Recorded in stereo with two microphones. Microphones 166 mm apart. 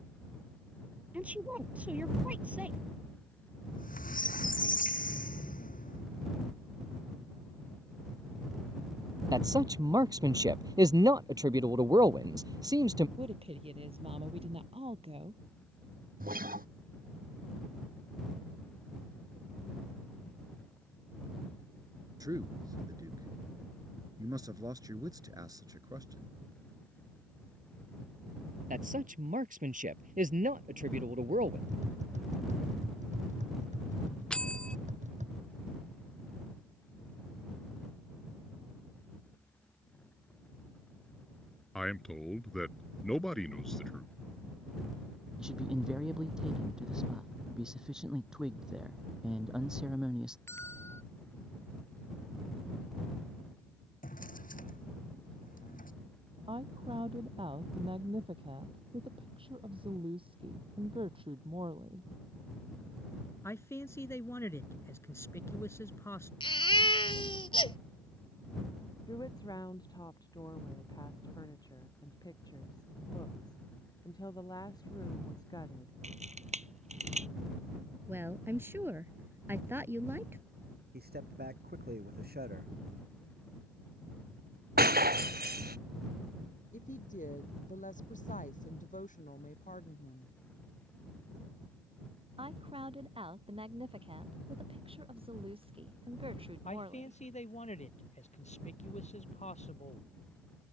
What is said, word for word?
And she won't, so you're quite safe. That such marksmanship is not attributable to whirlwinds seems to... What a pity it is, Mama, we did not all go. True, said the Duke. You must have lost your wits to ask such a question. That such marksmanship is not attributable to whirlwind. I am told that nobody knows the truth. You should be invariably taken to the spot, be sufficiently twigged there, and unceremonious. I crowded out the Magnificat with a picture of Zaluski and Gertrude Morley. I fancy they wanted it as conspicuous as possible. Through its round-topped doorway past furniture and pictures and books, until the last room was gutted. Well, I'm sure. I thought you liked... He stepped back quickly with a shudder. If he did, the less precise and devotional may pardon him. I crowded out the Magnificat with a picture of Zaluski and Gertrude Morley. I fancy they wanted it as conspicuous as possible.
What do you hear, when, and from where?
1.1 s a woman speaking: 10° right (ahead or behind)
3.6 s a squeak: 60° left (ahead or behind)
9.3 s a man speaking: 25° right (ahead or behind)
13.2 s a woman speaking: 35° right (ahead or behind)
16.2 s a guitar: 65° right (ahead or behind)
22.2 s a man speaking: 25° right (ahead or behind)
28.7 s a man speaking: 55° right (ahead or behind)
31.7 s tapping: 50° right (ahead or behind)
34.3 s a bell: 5° left (ahead or behind)
41.8 s a man speaking: centre (ahead or behind)
45.4 s a man speaking: 5° right (ahead or behind)
50.5 s a bell: 15° left (ahead or behind)
54.0 s a drawer: 55° left (ahead or behind)
56.5 s a woman speaking: 35° right (ahead or behind)
63.4 s a man speaking: 15° left (ahead or behind)
66.4 s a baby crying: 30° left (ahead or behind)
69.1 s a woman speaking: 25° left (ahead or behind)
76.0 s a camera shutter: 45° right (ahead or behind)
78.1 s a woman speaking: 15° right (ahead or behind)
80.9 s a man speaking: 75° right (ahead or behind)
84.8 s breaking glass: 70° right (ahead or behind)
86.7 s a woman speaking: 50° left (ahead or behind)
92.4 s a woman speaking: 35° right (ahead or behind)
96.7 s a man speaking: 45° left (ahead or behind)